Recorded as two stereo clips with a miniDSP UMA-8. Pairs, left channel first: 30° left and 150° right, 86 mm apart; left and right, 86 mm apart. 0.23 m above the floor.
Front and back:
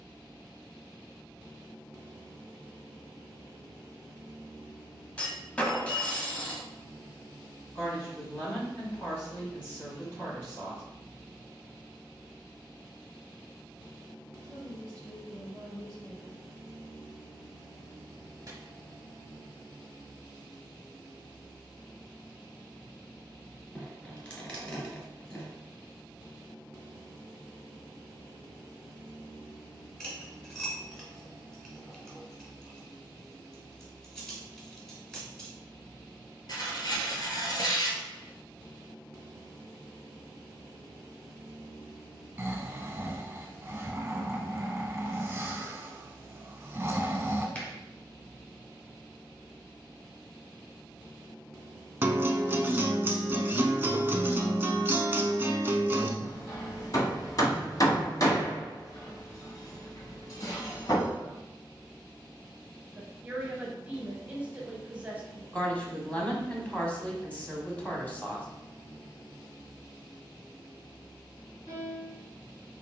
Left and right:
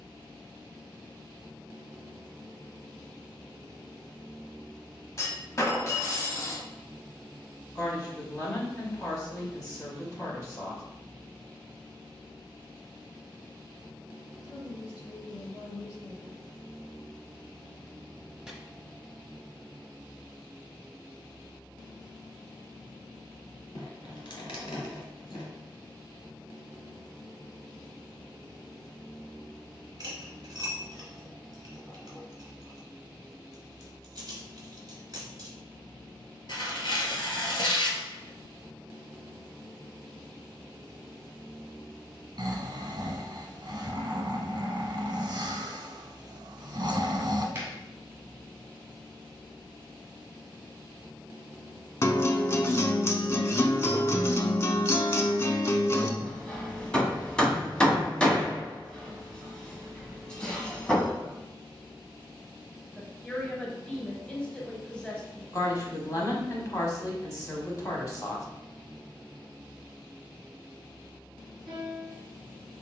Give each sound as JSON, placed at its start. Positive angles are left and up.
{"t": 5.2, "sound": "a clunk", "azimuth_deg": 90, "distance_m": 0.9}
{"t": 7.8, "sound": "a woman speaking", "azimuth_deg": 65, "distance_m": 1.7}
{"t": 14.4, "sound": "a woman speaking", "azimuth_deg": 70, "distance_m": 1.6}
{"t": 18.5, "sound": "chopping", "azimuth_deg": -170, "distance_m": 0.7}
{"t": 23.8, "sound": "dripping", "azimuth_deg": 100, "distance_m": 1.9}
{"t": 30.0, "sound": "cutlery clinking", "azimuth_deg": -55, "distance_m": 1.3}
{"t": 36.5, "sound": "tearing paper", "azimuth_deg": 65, "distance_m": 1.1}
{"t": 42.4, "sound": "snoring", "azimuth_deg": -90, "distance_m": 0.8}
{"t": 47.5, "sound": "a finger snap", "azimuth_deg": -35, "distance_m": 1.7}
{"t": 52.0, "sound": "a guitar", "azimuth_deg": 145, "distance_m": 0.5}
{"t": 56.2, "sound": "hammering", "azimuth_deg": 15, "distance_m": 1.1}
{"t": 63.0, "sound": "a woman speaking", "azimuth_deg": 155, "distance_m": 1.1}
{"t": 65.5, "sound": "a woman speaking", "azimuth_deg": 90, "distance_m": 1.1}
{"t": 71.7, "sound": "a piano", "azimuth_deg": -5, "distance_m": 2.0}